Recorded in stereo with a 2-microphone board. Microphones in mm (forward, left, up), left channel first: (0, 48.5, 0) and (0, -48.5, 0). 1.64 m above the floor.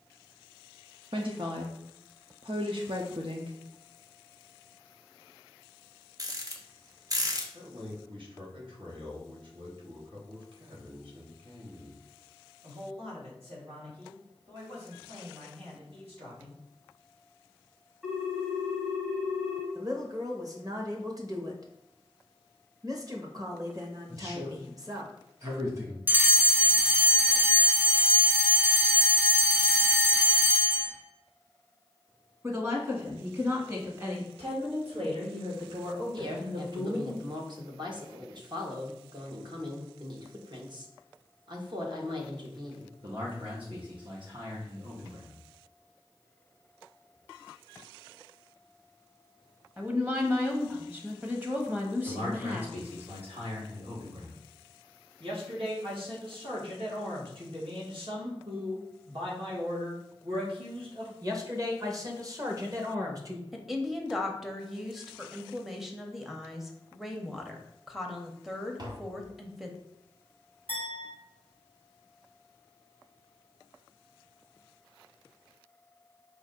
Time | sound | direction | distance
1.1 | a woman speaking | 60° right (ahead or behind) | 0.5 m
6.2 | a rattle | 35° right (ahead or behind) | 0.7 m
7.5 | a man speaking | 55° right (ahead or behind) | 1.6 m
12.6 | a man speaking | 75° right (ahead or behind) | 2.5 m
18.0 | a ringtone | 15° right (ahead or behind) | 1.2 m
19.8 | a woman speaking | 40° right (ahead or behind) | 1.1 m
24.1 | a man speaking | 30° right (ahead or behind) | 1.9 m
26.1 | a fire alarm | 15° right (ahead or behind) | 0.6 m
32.4 | a woman speaking | 25° right (ahead or behind) | 1.3 m
34.4 | a woman speaking | 75° right (ahead or behind) | 2 m
36.1 | a woman speaking | 50° right (ahead or behind) | 1.0 m
43.0 | a man speaking | 50° right (ahead or behind) | 0.9 m
49.8 | a woman speaking | 15° right (ahead or behind) | 1.0 m
52.0 | a man speaking | 75° right (ahead or behind) | 2.0 m
55.2 | a man speaking | 60° right (ahead or behind) | 2.0 m
61.2 | a man speaking | 35° right (ahead or behind) | 0.9 m
63.5 | a woman speaking | 5° right (ahead or behind) | 0.7 m
68.8 | tapping | 45° right (ahead or behind) | 0.8 m
70.7 | a clink | 60° right (ahead or behind) | 2.5 m